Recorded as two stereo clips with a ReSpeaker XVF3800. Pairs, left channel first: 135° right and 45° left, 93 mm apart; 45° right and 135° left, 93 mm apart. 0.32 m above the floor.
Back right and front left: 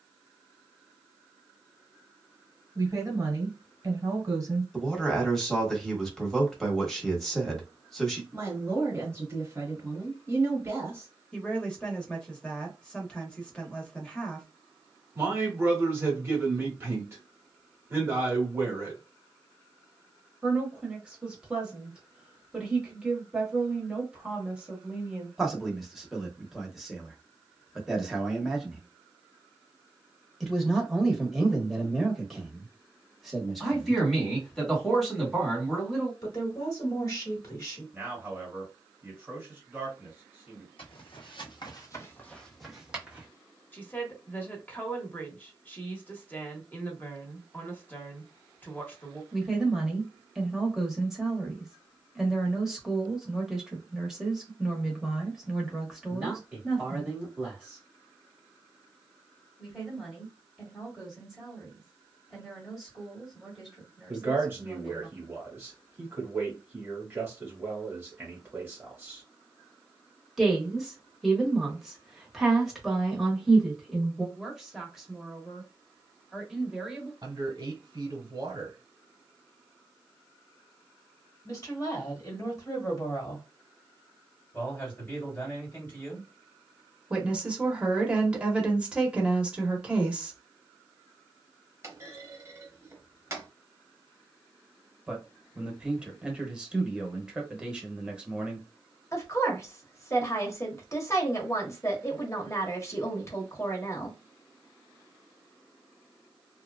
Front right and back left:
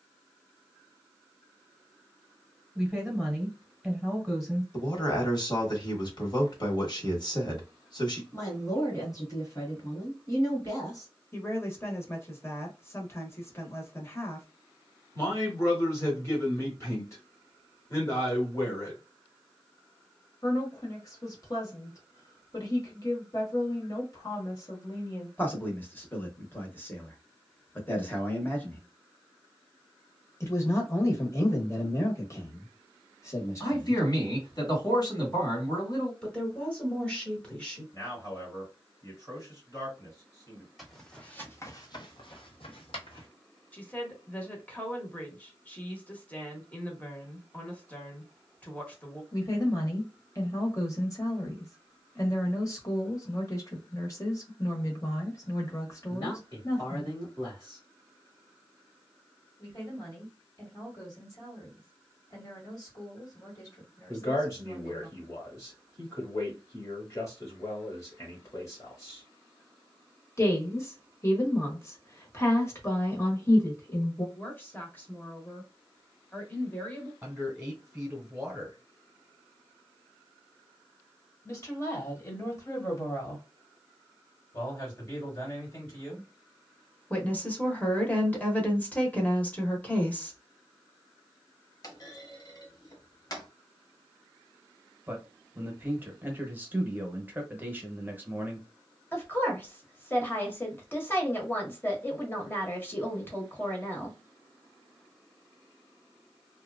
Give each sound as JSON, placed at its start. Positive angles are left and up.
{"t": 2.8, "sound": "a woman speaking", "azimuth_deg": 55, "distance_m": 1.4}
{"t": 4.7, "sound": "a man speaking", "azimuth_deg": -50, "distance_m": 1.2}
{"t": 8.3, "sound": "a woman speaking", "azimuth_deg": -10, "distance_m": 1.8}
{"t": 11.3, "sound": "a woman speaking", "azimuth_deg": -65, "distance_m": 0.9}
{"t": 15.2, "sound": "a man speaking", "azimuth_deg": -5, "distance_m": 1.3}
{"t": 20.4, "sound": "a woman speaking", "azimuth_deg": -30, "distance_m": 1.1}
{"t": 25.4, "sound": "a man speaking", "azimuth_deg": -40, "distance_m": 0.9}
{"t": 30.4, "sound": "a man speaking", "azimuth_deg": -45, "distance_m": 1.0}
{"t": 33.6, "sound": "a man speaking", "azimuth_deg": -50, "distance_m": 1.7}
{"t": 36.2, "sound": "a woman speaking", "azimuth_deg": -115, "distance_m": 1.3}
{"t": 37.9, "sound": "a man speaking", "azimuth_deg": -15, "distance_m": 1.9}
{"t": 40.8, "sound": "footsteps", "azimuth_deg": -135, "distance_m": 1.0}
{"t": 43.7, "sound": "a woman speaking", "azimuth_deg": -95, "distance_m": 1.0}
{"t": 49.3, "sound": "a woman speaking", "azimuth_deg": -35, "distance_m": 1.0}
{"t": 56.1, "sound": "a man speaking", "azimuth_deg": -15, "distance_m": 1.4}
{"t": 59.6, "sound": "a woman speaking", "azimuth_deg": -40, "distance_m": 1.7}
{"t": 64.1, "sound": "a man speaking", "azimuth_deg": -5, "distance_m": 1.4}
{"t": 70.4, "sound": "a woman speaking", "azimuth_deg": -45, "distance_m": 1.1}
{"t": 74.3, "sound": "a woman speaking", "azimuth_deg": -40, "distance_m": 1.0}
{"t": 77.2, "sound": "a man speaking", "azimuth_deg": 55, "distance_m": 1.2}
{"t": 81.5, "sound": "a woman speaking", "azimuth_deg": -90, "distance_m": 1.6}
{"t": 84.5, "sound": "a man speaking", "azimuth_deg": -85, "distance_m": 1.9}
{"t": 87.1, "sound": "a woman speaking", "azimuth_deg": -10, "distance_m": 0.8}
{"t": 91.8, "sound": "a clunk", "azimuth_deg": -5, "distance_m": 0.9}
{"t": 95.1, "sound": "a man speaking", "azimuth_deg": 110, "distance_m": 0.9}
{"t": 99.1, "sound": "a woman speaking", "azimuth_deg": -100, "distance_m": 1.1}